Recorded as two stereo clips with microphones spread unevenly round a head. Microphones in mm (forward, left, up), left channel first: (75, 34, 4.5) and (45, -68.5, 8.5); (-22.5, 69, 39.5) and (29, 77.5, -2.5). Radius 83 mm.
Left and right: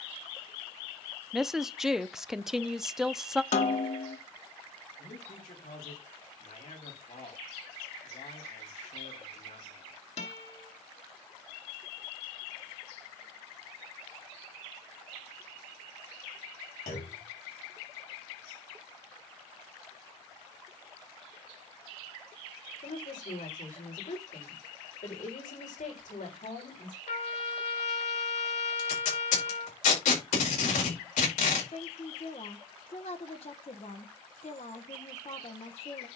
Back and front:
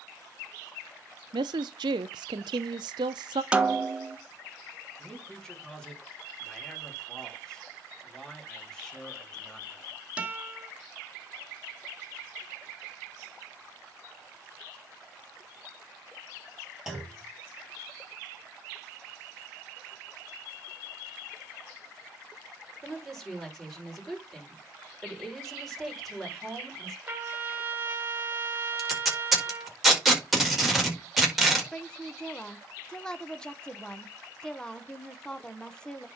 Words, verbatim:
Missus Jukes continues still su- New preacher calls it Niagara Falls. Why, I'm sure I do not know. Some of this relaxation is a good thing, but it is a mistake to let home and Bring through Dilla, Dilla the rejected one, Dilla whom her father must surely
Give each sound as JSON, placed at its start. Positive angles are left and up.
{"t": 1.3, "sound": "a woman speaking", "azimuth_deg": -25, "distance_m": 0.7}
{"t": 3.5, "sound": "a snare drum", "azimuth_deg": 95, "distance_m": 1.3}
{"t": 5.0, "sound": "a man speaking", "azimuth_deg": 110, "distance_m": 4.0}
{"t": 10.2, "sound": "a guitar", "azimuth_deg": 95, "distance_m": 2.0}
{"t": 16.9, "sound": "a clunk", "azimuth_deg": 105, "distance_m": 5.0}
{"t": 22.8, "sound": "a woman speaking", "azimuth_deg": 100, "distance_m": 6.5}
{"t": 27.1, "sound": "a trumpet", "azimuth_deg": 75, "distance_m": 3.5}
{"t": 28.8, "sound": "tape being pulled", "azimuth_deg": 100, "distance_m": 5.0}
{"t": 31.7, "sound": "a woman speaking", "azimuth_deg": 130, "distance_m": 1.3}